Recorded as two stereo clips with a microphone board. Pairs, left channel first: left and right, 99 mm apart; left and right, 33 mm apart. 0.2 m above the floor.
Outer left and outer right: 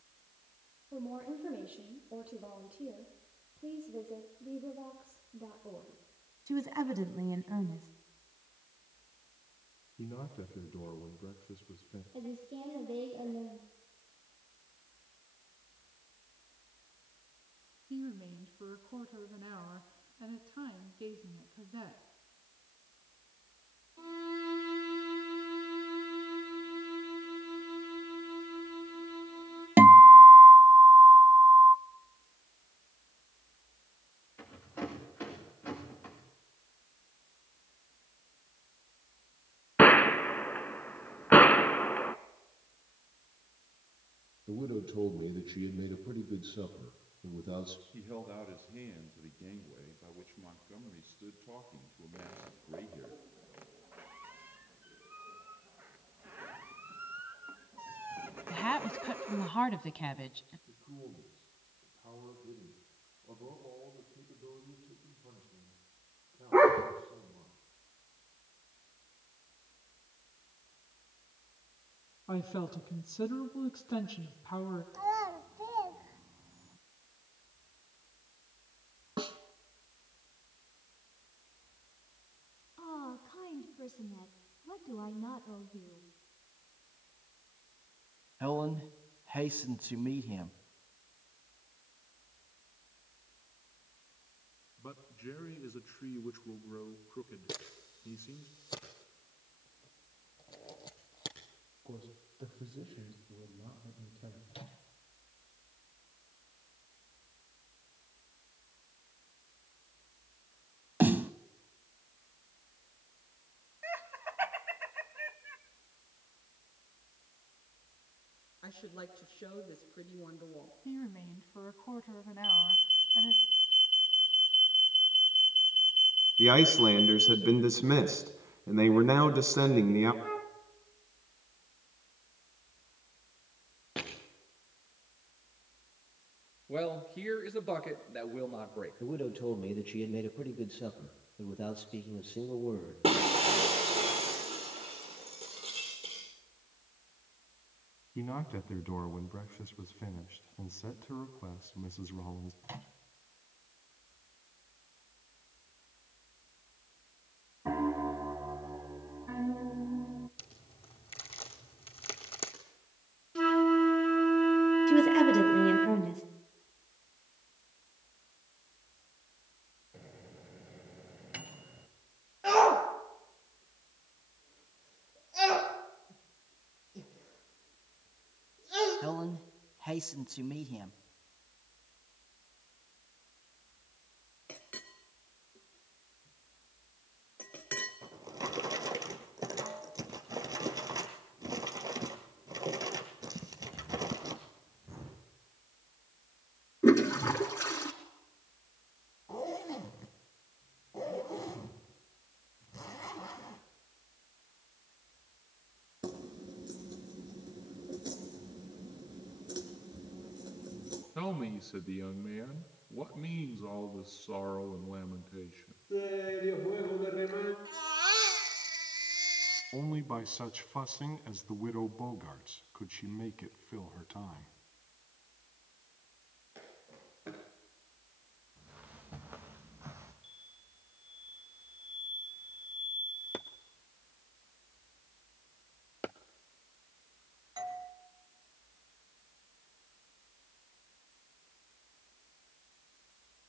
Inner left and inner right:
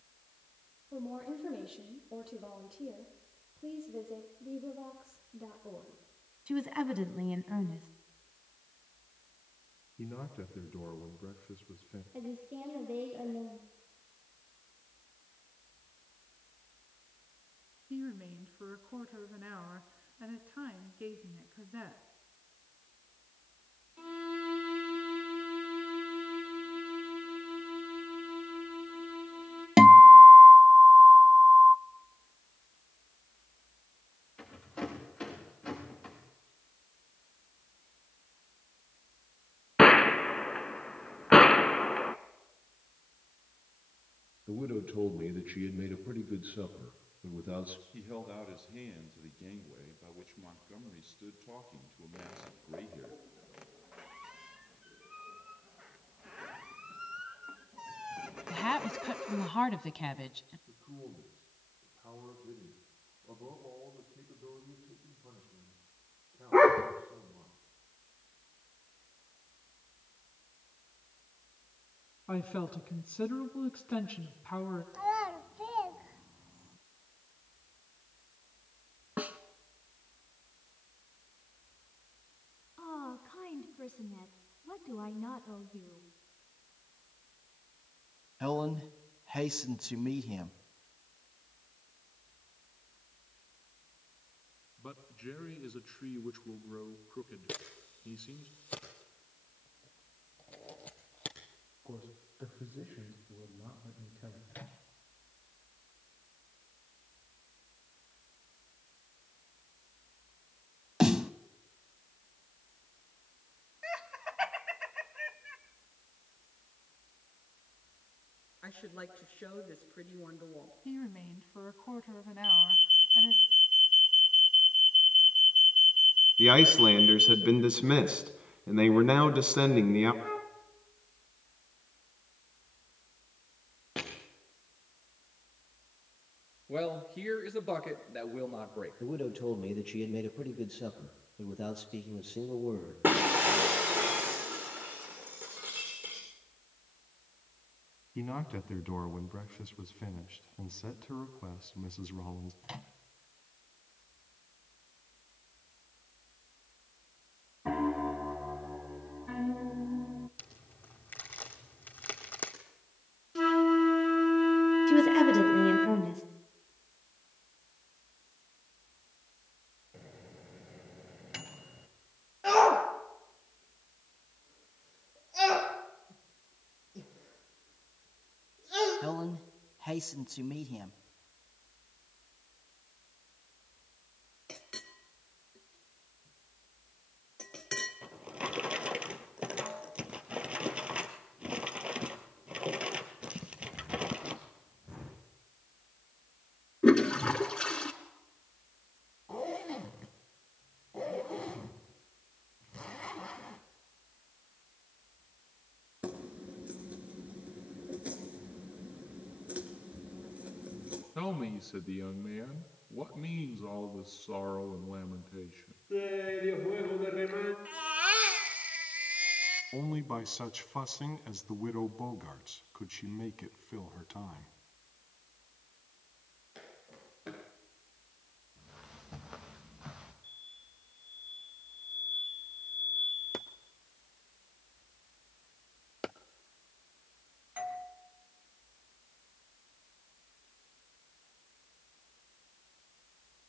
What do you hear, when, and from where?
0.9 s a woman speaking: 15° right (ahead or behind), 7 m
6.5 s a woman speaking: 35° right (ahead or behind), 1.3 m
10.0 s a man speaking: 55° left (ahead or behind), 2.5 m
12.1 s a woman speaking: 60° right (ahead or behind), 6 m
17.9 s a woman speaking: 55° right (ahead or behind), 1.9 m
24.0 s a violin: 35° right (ahead or behind), 7.5 m
29.8 s a guitar: 20° right (ahead or behind), 0.5 m
34.4 s a rattle: 20° left (ahead or behind), 7.5 m
39.8 s a gunshot: 15° left (ahead or behind), 1.2 m
44.5 s a man speaking: 50° right (ahead or behind), 4 m
47.9 s a man speaking: 20° right (ahead or behind), 4 m
52.1 s a squeak: 20° right (ahead or behind), 1.2 m
58.5 s a woman speaking: 10° left (ahead or behind), 1.2 m
60.7 s a man speaking: 70° right (ahead or behind), 7.5 m
66.5 s a dog barking: 20° right (ahead or behind), 4 m
72.3 s a woman speaking: 45° left (ahead or behind), 2 m
74.9 s a child speaking: 35° right (ahead or behind), 1.0 m
79.2 s a snare drum: 55° right (ahead or behind), 1.2 m
82.8 s a woman speaking: 45° left (ahead or behind), 2 m
88.4 s a man speaking: 20° right (ahead or behind), 1.0 m
94.8 s a man speaking: 25° left (ahead or behind), 2.5 m
97.5 s a camera shutter: 45° left (ahead or behind), 2.5 m
101.8 s a man speaking: 65° right (ahead or behind), 6.5 m
104.5 s a microwave: 70° left (ahead or behind), 1.9 m
111.0 s a snare drum: 20° right (ahead or behind), 0.9 m
113.8 s laughter: 20° right (ahead or behind), 1.2 m
118.6 s a woman speaking: 50° left (ahead or behind), 3 m
120.8 s a woman speaking: 30° left (ahead or behind), 1.2 m
122.4 s an alarm: 5° right (ahead or behind), 2.5 m
126.4 s a man speaking: 30° right (ahead or behind), 2 m
130.2 s a flute: 5° left (ahead or behind), 2 m
134.0 s crushing: 5° left (ahead or behind), 6 m
136.7 s a man speaking: 5° left (ahead or behind), 3 m
139.0 s a man speaking: 15° left (ahead or behind), 4 m
143.0 s breaking glass: 85° right, 9.5 m
148.2 s a man speaking: 25° left (ahead or behind), 1.8 m
152.6 s a microwave: 25° right (ahead or behind), 1.3 m
157.7 s a piano: 30° right (ahead or behind), 0.8 m
160.4 s a crack: 70° left (ahead or behind), 2.5 m
163.3 s a flute: 10° left (ahead or behind), 2.5 m
164.9 s a woman speaking: 5° right (ahead or behind), 5.5 m
169.9 s a microwave: 15° right (ahead or behind), 2.5 m
172.4 s a shout: 5° right (ahead or behind), 5.5 m
179.0 s a man speaking: 5° right (ahead or behind), 1.0 m
184.5 s a clink: 20° left (ahead or behind), 1.6 m
188.0 s a drawer: 40° right (ahead or behind), 2 m
193.4 s a zipper: 30° right (ahead or behind), 9 m
196.8 s a toilet flushing: 30° left (ahead or behind), 3 m
199.3 s a zipper: 35° left (ahead or behind), 1.8 m
206.0 s keys jangling: 45° right (ahead or behind), 2.5 m
211.2 s a man speaking: 5° left (ahead or behind), 2 m
215.9 s laughter: 40° left (ahead or behind), 3.5 m
217.7 s a baby crying: 45° right (ahead or behind), 2.5 m
219.7 s a man speaking: 10° right (ahead or behind), 1.4 m
226.6 s footsteps: 20° right (ahead or behind), 10 m
228.6 s footsteps: 10° right (ahead or behind), 5 m; by 230.1 s 30° right (ahead or behind), 4 m
230.2 s an explosion: 55° left (ahead or behind), 1.7 m
233.3 s chopping: 20° left (ahead or behind), 0.6 m
237.6 s a doorbell: 45° right (ahead or behind), 3 m